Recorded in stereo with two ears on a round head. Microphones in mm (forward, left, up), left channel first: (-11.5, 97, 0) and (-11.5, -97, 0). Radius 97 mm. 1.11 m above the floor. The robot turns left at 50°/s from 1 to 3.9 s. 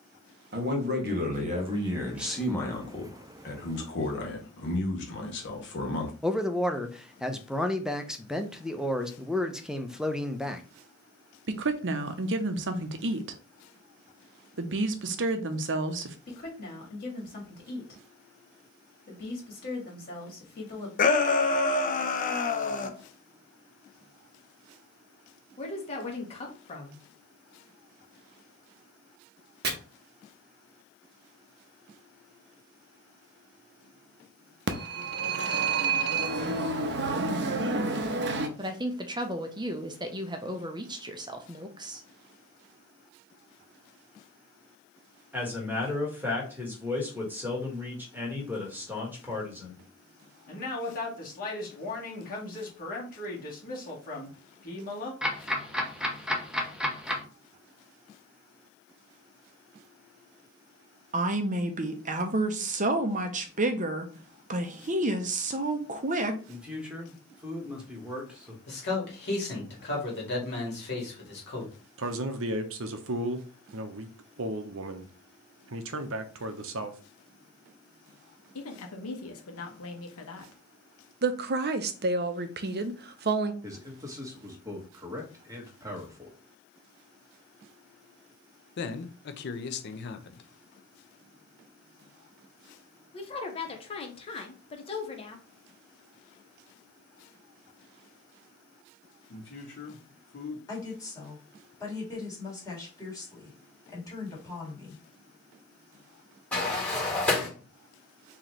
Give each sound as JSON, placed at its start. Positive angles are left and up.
{"t": 0.5, "sound": "a man speaking", "azimuth_deg": -115, "distance_m": 1.2}
{"t": 6.2, "sound": "a man speaking", "side_deg": -5, "distance_m": 0.5}
{"t": 11.5, "sound": "a woman speaking", "side_deg": -60, "distance_m": 0.6}
{"t": 16.3, "sound": "a woman speaking", "side_deg": 45, "distance_m": 1.7}
{"t": 21.0, "sound": "a shout", "side_deg": 40, "distance_m": 0.7}
{"t": 25.6, "sound": "a woman speaking", "side_deg": 30, "distance_m": 1.3}
{"t": 29.6, "sound": "chopping", "side_deg": -50, "distance_m": 0.8}
{"t": 34.7, "sound": "a phone ringing", "side_deg": -55, "distance_m": 0.5}
{"t": 38.6, "sound": "a woman speaking", "side_deg": -20, "distance_m": 0.5}
{"t": 45.3, "sound": "a man speaking", "side_deg": -10, "distance_m": 1.3}
{"t": 50.5, "sound": "a man speaking", "side_deg": 40, "distance_m": 1.8}
{"t": 55.2, "sound": "ticking", "side_deg": -5, "distance_m": 0.7}
{"t": 61.1, "sound": "a woman speaking", "side_deg": -35, "distance_m": 0.5}
{"t": 66.5, "sound": "a man speaking", "side_deg": -5, "distance_m": 1.3}
{"t": 68.7, "sound": "a man speaking", "side_deg": 55, "distance_m": 1.9}
{"t": 72.0, "sound": "a man speaking", "side_deg": -65, "distance_m": 0.6}
{"t": 78.5, "sound": "a woman speaking", "side_deg": 75, "distance_m": 1.1}
{"t": 81.2, "sound": "a woman speaking", "side_deg": -50, "distance_m": 0.5}
{"t": 83.6, "sound": "a man speaking", "side_deg": -15, "distance_m": 1.0}
{"t": 88.8, "sound": "a man speaking", "side_deg": 50, "distance_m": 0.6}
{"t": 93.1, "sound": "a woman speaking", "side_deg": 25, "distance_m": 0.7}
{"t": 99.3, "sound": "a man speaking", "side_deg": 55, "distance_m": 2.0}
{"t": 100.7, "sound": "a woman speaking", "side_deg": 15, "distance_m": 2.0}
{"t": 106.5, "sound": "a sliding door", "side_deg": 5, "distance_m": 1.3}